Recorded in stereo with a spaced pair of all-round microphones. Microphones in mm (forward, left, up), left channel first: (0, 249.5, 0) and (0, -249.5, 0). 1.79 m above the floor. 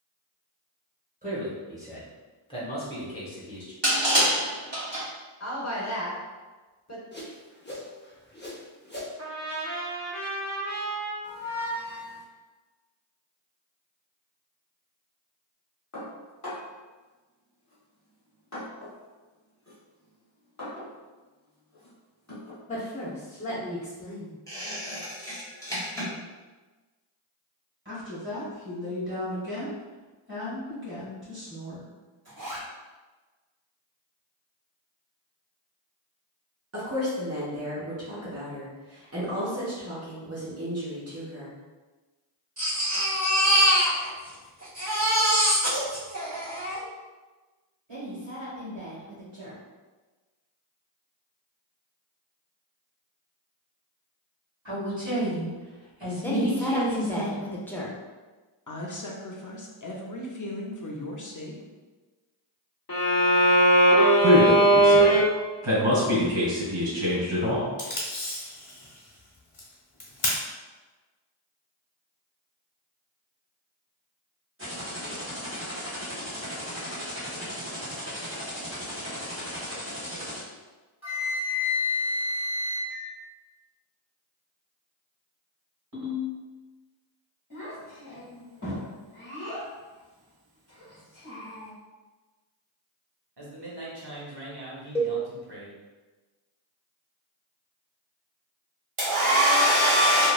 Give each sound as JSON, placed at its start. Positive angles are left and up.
{"t": 1.2, "sound": "a man speaking", "side_deg": -15, "distance_m": 1.3}
{"t": 3.8, "sound": "crushing", "side_deg": -55, "distance_m": 1.1}
{"t": 5.4, "sound": "a woman speaking", "side_deg": 30, "distance_m": 0.8}
{"t": 7.1, "sound": "a whoosh", "side_deg": 20, "distance_m": 0.6}
{"t": 9.2, "sound": "a trumpet", "side_deg": -35, "distance_m": 0.5}
{"t": 11.2, "sound": "a squeak", "side_deg": -20, "distance_m": 0.7}
{"t": 15.9, "sound": "dishes clattering", "side_deg": 35, "distance_m": 1.2}
{"t": 22.7, "sound": "a woman speaking", "side_deg": 15, "distance_m": 0.7}
{"t": 24.5, "sound": "a squeak", "side_deg": 5, "distance_m": 1.1}
{"t": 27.9, "sound": "a woman speaking", "side_deg": -20, "distance_m": 1.9}
{"t": 32.2, "sound": "a zipper", "side_deg": -30, "distance_m": 1.3}
{"t": 36.7, "sound": "a woman speaking", "side_deg": -30, "distance_m": 0.8}
{"t": 42.6, "sound": "a baby crying", "side_deg": -30, "distance_m": 1.6}
{"t": 47.9, "sound": "a woman speaking", "side_deg": -60, "distance_m": 1.2}
{"t": 54.6, "sound": "a woman speaking", "side_deg": -60, "distance_m": 1.6}
{"t": 56.2, "sound": "a woman speaking", "side_deg": 5, "distance_m": 0.6}
{"t": 58.7, "sound": "a woman speaking", "side_deg": 40, "distance_m": 0.5}
{"t": 62.9, "sound": "a violin", "side_deg": 45, "distance_m": 0.7}
{"t": 64.2, "sound": "a man speaking", "side_deg": -75, "distance_m": 2.0}
{"t": 67.8, "sound": "tape being pulled", "side_deg": 80, "distance_m": 0.9}
{"t": 74.6, "sound": "typing on a keyboard", "side_deg": -25, "distance_m": 1.4}
{"t": 81.0, "sound": "a flute", "side_deg": -5, "distance_m": 1.5}
{"t": 82.9, "sound": "a microwave", "side_deg": 15, "distance_m": 0.8}
{"t": 85.9, "sound": "a ringtone", "side_deg": -60, "distance_m": 1.9}
{"t": 87.5, "sound": "a child speaking", "side_deg": 40, "distance_m": 1.3}
{"t": 93.4, "sound": "a man speaking", "side_deg": -50, "distance_m": 0.9}
{"t": 95.0, "sound": "a cowbell", "side_deg": 10, "distance_m": 0.6}
{"t": 99.0, "sound": "a hair dryer", "side_deg": -80, "distance_m": 1.3}